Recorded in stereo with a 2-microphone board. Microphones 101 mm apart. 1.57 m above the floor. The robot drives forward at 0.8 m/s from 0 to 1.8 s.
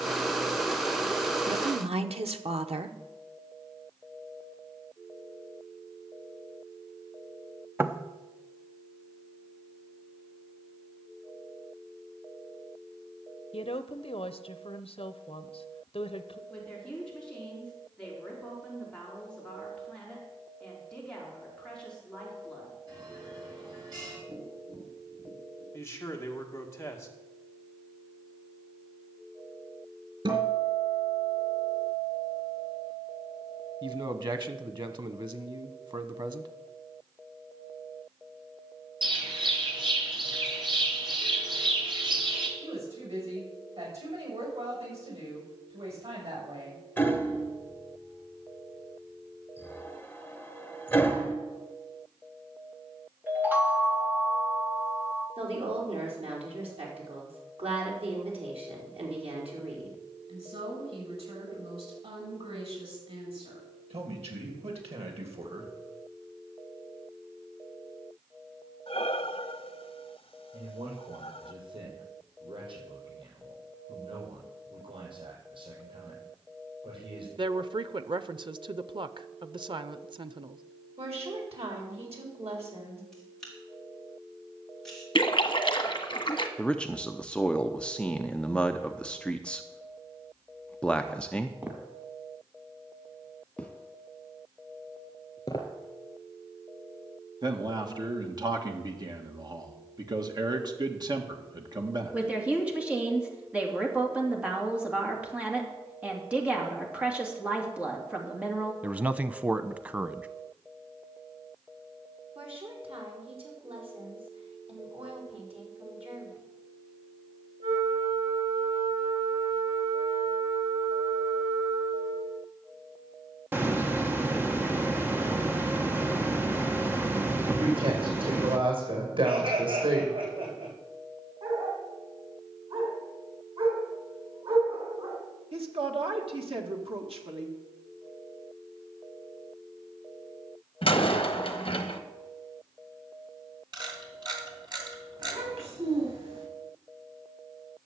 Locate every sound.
1.5 s a woman speaking: 65° right (ahead or behind), 1.0 m; by 3.0 s 80° right, 1.0 m
7.8 s knocking: 20° right (ahead or behind), 0.6 m
13.5 s a woman speaking: 70° left (ahead or behind), 0.7 m
16.5 s a woman speaking: 10° left (ahead or behind), 5 m
22.9 s a bell: 40° right (ahead or behind), 5 m
24.3 s tapping: 80° right, 7.5 m
25.7 s a man speaking: 25° left (ahead or behind), 1.6 m
30.2 s a guitar: 55° right (ahead or behind), 3 m
33.8 s a man speaking: 50° right (ahead or behind), 1.1 m
39.0 s a bird: 55° right (ahead or behind), 3 m
42.6 s a woman speaking: 85° right, 7 m
47.0 s hammering: 20° left (ahead or behind), 1.3 m
53.3 s a chime: 20° right (ahead or behind), 2.5 m
55.4 s a woman speaking: 75° right (ahead or behind), 4.5 m
60.3 s a woman speaking: 75° right (ahead or behind), 7.5 m
63.9 s a man speaking: 80° right, 3 m
68.9 s breathing: 70° left (ahead or behind), 0.5 m
70.5 s a man speaking: 65° right (ahead or behind), 6 m
77.4 s a woman speaking: 55° right (ahead or behind), 0.6 m
81.0 s a woman speaking: 90° right, 4 m
83.1 s a camera shutter: 5° left (ahead or behind), 3 m
85.2 s a splash: 55° left (ahead or behind), 1.3 m
86.6 s a man speaking: 10° left (ahead or behind), 0.6 m
91.6 s footsteps: 25° right (ahead or behind), 1.7 m; by 95.7 s 40° left (ahead or behind), 2 m
97.4 s a man speaking: 40° right (ahead or behind), 1.6 m
102.1 s a woman speaking: 10° right (ahead or behind), 2.5 m
108.8 s a man speaking: 15° right (ahead or behind), 0.7 m
112.3 s a woman speaking: 75° right (ahead or behind), 4.5 m
117.6 s a flute: 65° right (ahead or behind), 4 m
123.5 s a hiss: 20° right (ahead or behind), 1.3 m
127.6 s a woman speaking: 60° right (ahead or behind), 5.5 m
129.2 s laughter: 65° right (ahead or behind), 7.5 m
131.4 s a dog barking: 70° right (ahead or behind), 3.5 m
135.5 s a woman speaking: 65° right (ahead or behind), 1.9 m
140.8 s a door slam: 65° left (ahead or behind), 1.2 m
143.7 s a camera shutter: 45° right (ahead or behind), 2.5 m
145.2 s a child speaking: 80° right, 6 m